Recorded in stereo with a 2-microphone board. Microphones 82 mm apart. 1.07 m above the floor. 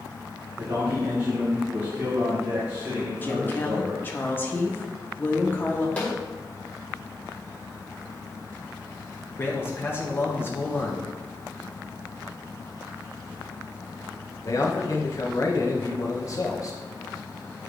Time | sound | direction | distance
0.6 | a man speaking | 30° right (ahead or behind) | 3 m
3.2 | a woman speaking | 25° left (ahead or behind) | 1.1 m
6.0 | a snare drum | 20° left (ahead or behind) | 2 m
9.4 | a man speaking | 30° left (ahead or behind) | 1.0 m
14.4 | a man speaking | 40° left (ahead or behind) | 1.1 m